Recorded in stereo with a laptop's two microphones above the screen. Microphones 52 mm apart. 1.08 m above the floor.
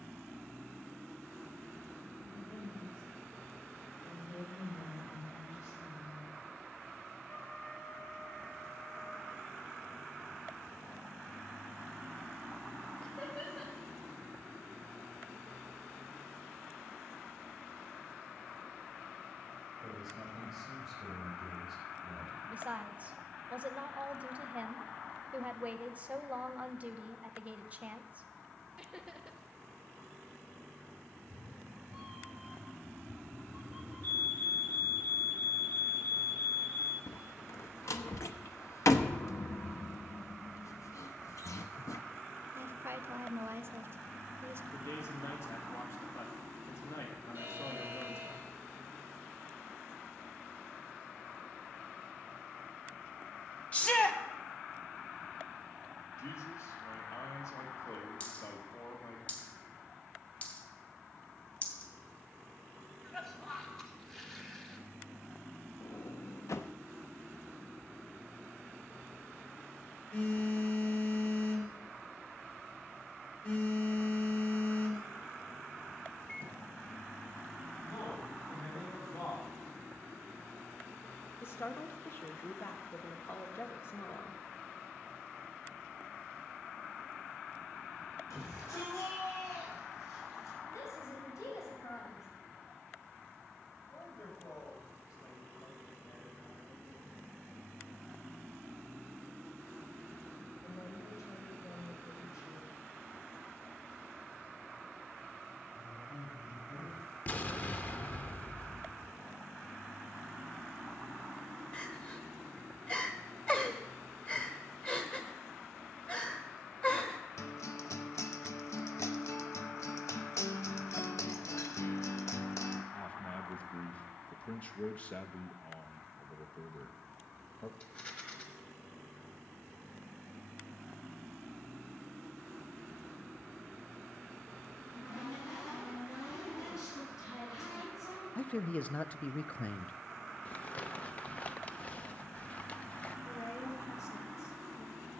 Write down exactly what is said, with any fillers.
But as nothing seems going good yet. Besides, was it not all due to him, who had waited so long on duty at the Gate of Chance? I've cried till I have no eyes left. Please. For days and nights I have watched the fight, and tonight, when I saw your rosebud. Shit! Jesus, my eyes I close as I pour my... No, in the name of God. The startled Fisher drew back with an apologetic smile. This is indeed a surprise. Wonderful, exclaimed the pumpkin head admiringly. The men returned again with heavy cheer. How hard did you pull? Half mad with grief, the prince rode sadly on a little further. Hark! I fear he is not to be reclaimed. Hooray, the chestnuts.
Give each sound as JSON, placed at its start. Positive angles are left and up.
{"t": 2.2, "sound": "a woman speaking", "side_deg": 40, "distance_m": 3.0}
{"t": 7.3, "sound": "a trumpet", "side_deg": 65, "distance_m": 7.5}
{"t": 13.0, "sound": "laughter", "side_deg": 10, "distance_m": 5.5}
{"t": 19.8, "sound": "a man speaking", "side_deg": -5, "distance_m": 4.5}
{"t": 22.5, "sound": "a woman speaking", "side_deg": -30, "distance_m": 0.7}
{"t": 28.8, "sound": "laughter", "side_deg": -15, "distance_m": 0.5}
{"t": 31.1, "sound": "a cat meowing", "side_deg": -10, "distance_m": 2.5}
{"t": 34.0, "sound": "a fire alarm", "side_deg": 40, "distance_m": 1.7}
{"t": 37.1, "sound": "a door slam", "side_deg": 75, "distance_m": 0.7}
{"t": 42.5, "sound": "a woman speaking", "side_deg": -50, "distance_m": 0.5}
{"t": 44.7, "sound": "a man speaking", "side_deg": 60, "distance_m": 2.5}
{"t": 47.3, "sound": "a buzzer", "side_deg": -40, "distance_m": 3.0}
{"t": 53.7, "sound": "a shout", "side_deg": 25, "distance_m": 0.9}
{"t": 56.2, "sound": "a man speaking", "side_deg": 75, "distance_m": 2.0}
{"t": 58.2, "sound": "a dropped coin", "side_deg": 25, "distance_m": 2.5}
{"t": 63.0, "sound": "a cough", "side_deg": 5, "distance_m": 3.0}
{"t": 65.8, "sound": "a sliding door", "side_deg": 65, "distance_m": 0.6}
{"t": 70.1, "sound": "a phone buzzing", "side_deg": 40, "distance_m": 1.8}
{"t": 76.3, "sound": "a microwave", "side_deg": 25, "distance_m": 1.3}
{"t": 77.8, "sound": "a man speaking", "side_deg": 70, "distance_m": 6.5}
{"t": 81.4, "sound": "a woman speaking", "side_deg": 50, "distance_m": 1.1}
{"t": 88.3, "sound": "a shout", "side_deg": 70, "distance_m": 7.0}
{"t": 90.7, "sound": "a woman speaking", "side_deg": 70, "distance_m": 6.0}
{"t": 93.8, "sound": "a man speaking", "side_deg": 80, "distance_m": 5.5}
{"t": 100.6, "sound": "a woman speaking", "side_deg": 85, "distance_m": 3.5}
{"t": 105.8, "sound": "a man speaking", "side_deg": 80, "distance_m": 7.0}
{"t": 107.3, "sound": "an explosion", "side_deg": 35, "distance_m": 0.9}
{"t": 111.7, "sound": "crying", "side_deg": 25, "distance_m": 1.2}
{"t": 117.4, "sound": "a guitar", "side_deg": 65, "distance_m": 0.7}
{"t": 122.9, "sound": "a man speaking", "side_deg": 25, "distance_m": 1.0}
{"t": 127.8, "sound": "a rattle", "side_deg": 30, "distance_m": 1.4}
{"t": 134.7, "sound": "a cupboard door", "side_deg": 85, "distance_m": 8.0}
{"t": 138.3, "sound": "a man speaking", "side_deg": 25, "distance_m": 0.5}
{"t": 140.4, "sound": "crumpling", "side_deg": 30, "distance_m": 0.7}
{"t": 143.2, "sound": "a woman speaking", "side_deg": 80, "distance_m": 2.5}